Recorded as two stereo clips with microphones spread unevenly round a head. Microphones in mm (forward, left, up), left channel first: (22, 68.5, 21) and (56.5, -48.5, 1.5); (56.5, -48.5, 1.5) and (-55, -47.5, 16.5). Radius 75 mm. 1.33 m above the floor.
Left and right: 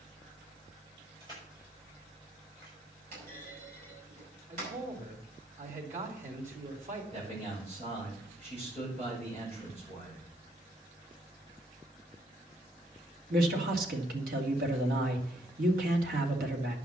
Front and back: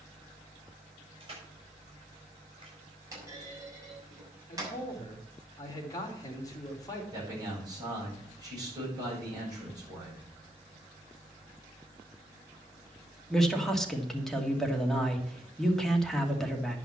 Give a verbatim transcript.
I told her I had got him to a fight. Stepping outside, she stood by the entranceway. Mister Hoskin can tell you better than I. You can't have a better back.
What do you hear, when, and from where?
1.2 s crushing: 140° right, 7.5 m
3.1 s a clunk: 120° right, 7 m
4.5 s a man speaking: 60° right, 3 m
7.1 s a man speaking: 125° right, 8.5 m
13.3 s a man speaking: 90° right, 2.5 m